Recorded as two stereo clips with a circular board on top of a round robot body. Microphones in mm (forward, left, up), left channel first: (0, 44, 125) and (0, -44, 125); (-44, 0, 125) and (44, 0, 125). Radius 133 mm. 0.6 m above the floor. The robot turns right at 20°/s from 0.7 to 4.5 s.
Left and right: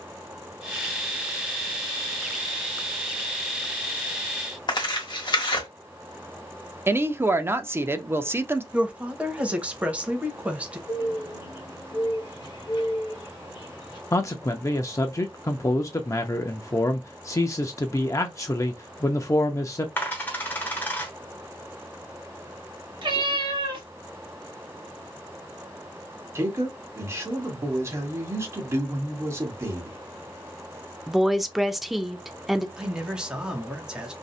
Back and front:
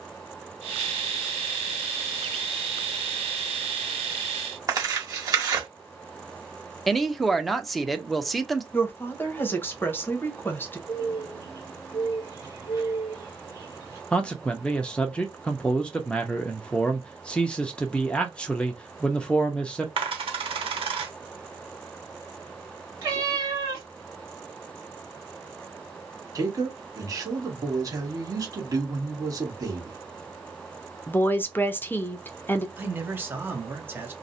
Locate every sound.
4.7 s tearing paper: 50° left, 1.0 m
6.9 s a woman speaking: 95° right, 0.6 m
8.7 s a woman speaking: 150° right, 1.0 m
10.9 s a bird: 55° left, 1.4 m
14.1 s a man speaking: 110° left, 0.6 m
20.0 s a dropped coin: 20° left, 0.9 m
23.0 s a cat meowing: 55° right, 0.9 m
26.4 s a man speaking: 40° right, 1.3 m
31.1 s a woman speaking: 175° right, 0.6 m
32.8 s a man speaking: 20° right, 1.1 m